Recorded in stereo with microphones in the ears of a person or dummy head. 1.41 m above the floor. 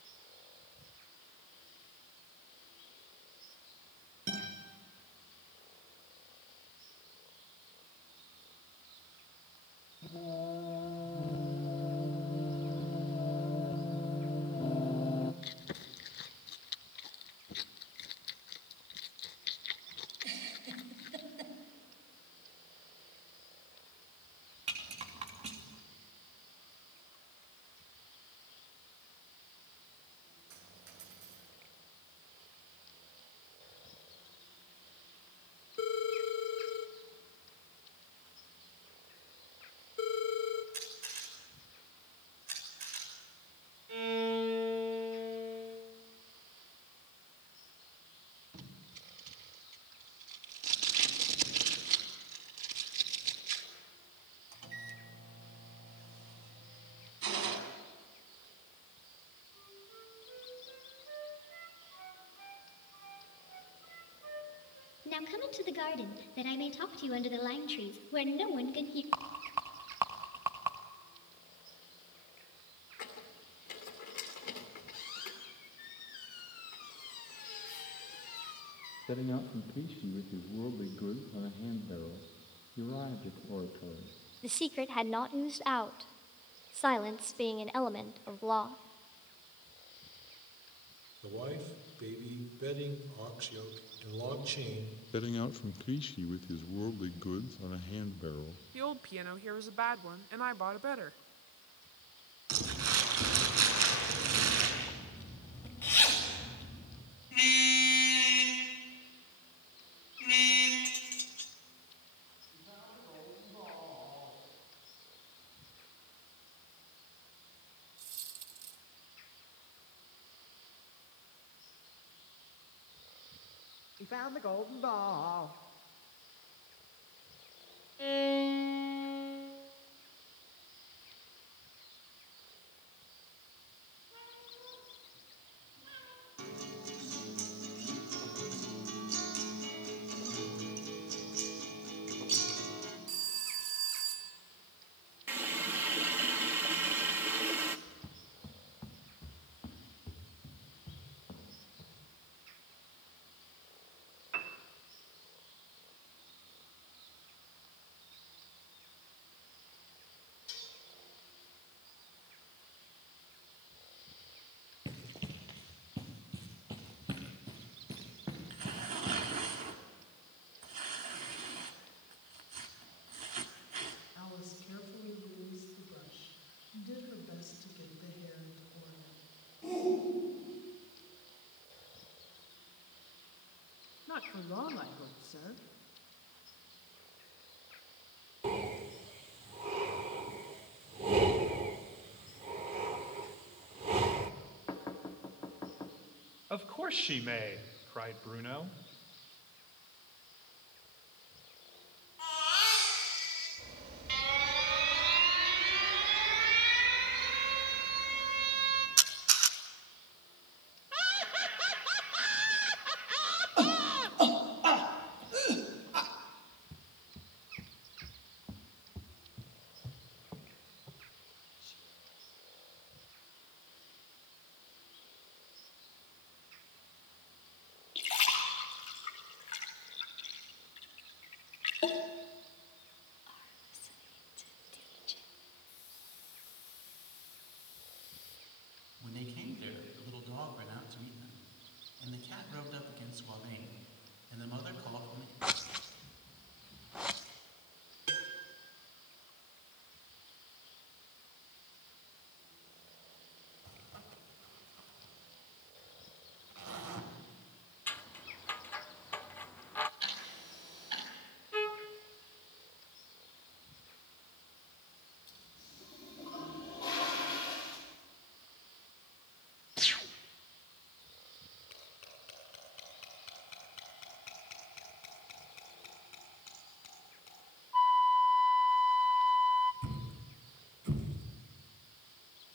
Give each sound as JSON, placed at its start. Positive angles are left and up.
{"t": 4.3, "sound": "a guitar", "side_deg": -40, "distance_m": 7.0}
{"t": 10.0, "sound": "singing", "side_deg": 20, "distance_m": 1.0}
{"t": 15.4, "sound": "chewing", "side_deg": 55, "distance_m": 1.0}
{"t": 20.2, "sound": "a giggle", "side_deg": -60, "distance_m": 4.5}
{"t": 24.7, "sound": "a rattle", "side_deg": -30, "distance_m": 3.0}
{"t": 30.5, "sound": "a dropped coin", "side_deg": -80, "distance_m": 6.0}
{"t": 35.8, "sound": "a phone ringing", "side_deg": 55, "distance_m": 1.1}
{"t": 40.7, "sound": "a camera shutter", "side_deg": -45, "distance_m": 7.0}
{"t": 43.9, "sound": "a violin", "side_deg": -60, "distance_m": 6.5}
{"t": 48.5, "sound": "tape being pulled", "side_deg": -45, "distance_m": 4.0}
{"t": 54.5, "sound": "a microwave", "side_deg": -65, "distance_m": 1.8}
{"t": 57.2, "sound": "a gunshot", "side_deg": -65, "distance_m": 7.5}
{"t": 59.5, "sound": "a flute", "side_deg": -65, "distance_m": 6.5}
{"t": 65.0, "sound": "a woman speaking", "side_deg": 60, "distance_m": 1.5}
{"t": 69.1, "sound": "a rattle", "side_deg": -15, "distance_m": 1.6}
{"t": 73.0, "sound": "a squeak", "side_deg": 50, "distance_m": 2.5}
{"t": 79.1, "sound": "a man speaking", "side_deg": 25, "distance_m": 1.5}
{"t": 84.4, "sound": "a woman speaking", "side_deg": 5, "distance_m": 0.6}
{"t": 91.2, "sound": "a man speaking", "side_deg": -65, "distance_m": 4.5}
{"t": 95.1, "sound": "a man speaking", "side_deg": 30, "distance_m": 0.7}
{"t": 98.7, "sound": "a woman speaking", "side_deg": -65, "distance_m": 0.5}
{"t": 102.5, "sound": "crumpling", "side_deg": -85, "distance_m": 8.0}
{"t": 104.8, "sound": "a zipper", "side_deg": 15, "distance_m": 3.5}
{"t": 107.3, "sound": "a car horn", "side_deg": 45, "distance_m": 4.5}
{"t": 110.8, "sound": "cutlery clinking", "side_deg": 10, "distance_m": 1.5}
{"t": 112.5, "sound": "a man speaking", "side_deg": -20, "distance_m": 8.0}
{"t": 118.0, "sound": "a dropped coin", "side_deg": -40, "distance_m": 4.5}
{"t": 124.0, "sound": "a man speaking", "side_deg": 50, "distance_m": 0.9}
{"t": 128.0, "sound": "a violin", "side_deg": 10, "distance_m": 3.0}
{"t": 134.1, "sound": "a cat meowing", "side_deg": -25, "distance_m": 7.0}
{"t": 136.4, "sound": "a guitar", "side_deg": -60, "distance_m": 4.0}
{"t": 143.1, "sound": "a phone ringing", "side_deg": -75, "distance_m": 3.0}
{"t": 145.3, "sound": "a running tap", "side_deg": -10, "distance_m": 1.8}
{"t": 147.9, "sound": "footsteps", "side_deg": -5, "distance_m": 2.0}
{"t": 154.3, "sound": "a piano", "side_deg": -65, "distance_m": 2.5}
{"t": 160.5, "sound": "dishes clattering", "side_deg": 65, "distance_m": 6.0}
{"t": 164.8, "sound": "running footsteps", "side_deg": -10, "distance_m": 1.7}
{"t": 168.5, "sound": "tearing paper", "side_deg": -35, "distance_m": 2.0}
{"t": 174.2, "sound": "a woman speaking", "side_deg": 70, "distance_m": 7.5}
{"t": 179.6, "sound": "a shout", "side_deg": 0, "distance_m": 6.5}
{"t": 184.1, "sound": "a woman speaking", "side_deg": 80, "distance_m": 1.8}
{"t": 188.4, "sound": "breathing", "side_deg": -35, "distance_m": 1.7}
{"t": 194.7, "sound": "knocking", "side_deg": 15, "distance_m": 2.0}
{"t": 196.5, "sound": "a man speaking", "side_deg": -5, "distance_m": 1.6}
{"t": 202.2, "sound": "a baby crying", "side_deg": 30, "distance_m": 8.0}
{"t": 203.6, "sound": "an alarm", "side_deg": -55, "distance_m": 5.5}
{"t": 209.0, "sound": "a camera shutter", "side_deg": -80, "distance_m": 1.5}
{"t": 210.9, "sound": "laughter", "side_deg": -5, "distance_m": 2.5}
{"t": 213.6, "sound": "a shout", "side_deg": -35, "distance_m": 2.5}
{"t": 216.5, "sound": "footsteps", "side_deg": -20, "distance_m": 1.5}
{"t": 221.6, "sound": "whispering", "side_deg": 80, "distance_m": 1.9}
{"t": 227.9, "sound": "a splash", "side_deg": 30, "distance_m": 3.0}
{"t": 233.3, "sound": "whispering", "side_deg": 35, "distance_m": 2.0}
{"t": 235.7, "sound": "a hiss", "side_deg": 50, "distance_m": 5.0}
{"t": 239.0, "sound": "a man speaking", "side_deg": -80, "distance_m": 7.5}
{"t": 245.4, "sound": "scissors", "side_deg": 0, "distance_m": 0.6}
{"t": 248.1, "sound": "a piano", "side_deg": -50, "distance_m": 3.5}
{"t": 253.7, "sound": "a zipper", "side_deg": -85, "distance_m": 5.5}
{"t": 257.9, "sound": "scissors", "side_deg": 10, "distance_m": 0.6}
{"t": 260.0, "sound": "ticking", "side_deg": -25, "distance_m": 7.0}
{"t": 261.5, "sound": "a trumpet", "side_deg": 10, "distance_m": 1.9}
{"t": 265.3, "sound": "a toilet flushing", "side_deg": 20, "distance_m": 6.0}
{"t": 269.8, "sound": "a gunshot", "side_deg": 5, "distance_m": 1.9}
{"t": 271.7, "sound": "cutlery clinking", "side_deg": 40, "distance_m": 8.5}
{"t": 277.7, "sound": "a flute", "side_deg": 0, "distance_m": 0.7}
{"t": 279.8, "sound": "a thud", "side_deg": -50, "distance_m": 2.5}